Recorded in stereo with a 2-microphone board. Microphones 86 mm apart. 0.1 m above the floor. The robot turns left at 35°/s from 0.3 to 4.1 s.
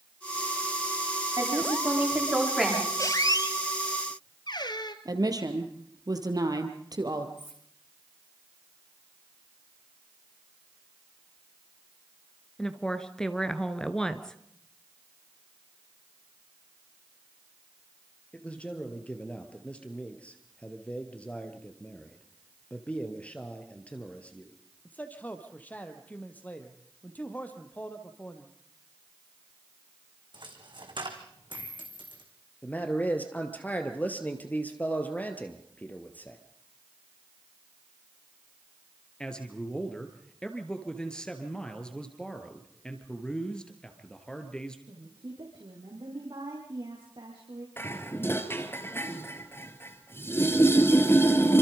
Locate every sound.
1.4 s a woman speaking: 135° right, 10 m; by 2.9 s 170° left, 10 m
3.0 s a squeak: 40° left (ahead or behind), 1.2 m; by 5.0 s 55° left (ahead or behind), 1.2 m
5.0 s a woman speaking: 45° right (ahead or behind), 2.5 m
7.4 s cutlery clinking: 25° left (ahead or behind), 4 m
12.6 s a woman speaking: 10° left (ahead or behind), 1.2 m
18.3 s a man speaking: 15° left (ahead or behind), 2.5 m
24.9 s a man speaking: 20° left (ahead or behind), 2.5 m
30.3 s a dropped coin: 65° right (ahead or behind), 2.5 m
32.6 s a man speaking: 20° left (ahead or behind), 2.5 m
39.2 s a man speaking: 10° left (ahead or behind), 2.5 m
44.9 s a woman speaking: 70° right (ahead or behind), 4.5 m
47.8 s dishes clattering: 30° left (ahead or behind), 1.3 m